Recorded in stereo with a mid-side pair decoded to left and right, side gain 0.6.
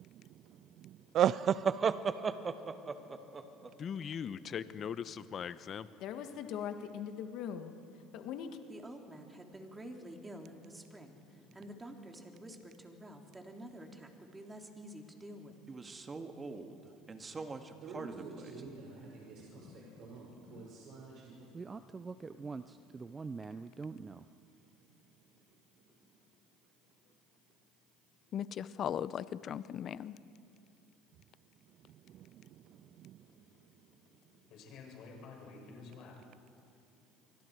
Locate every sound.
1.1 s laughter: 55° right, 0.5 m; by 3.7 s 20° right, 2.5 m
3.8 s a man speaking: 45° left, 0.9 m
6.0 s a woman speaking: 65° left, 1.7 m
8.7 s a woman speaking: 15° right, 3 m
15.7 s a man speaking: 20° right, 2.0 m
17.8 s a man speaking: 55° right, 5.5 m
21.5 s a man speaking: 20° right, 0.6 m
28.3 s a woman speaking: 50° left, 0.7 m
34.5 s a man speaking: 60° left, 7 m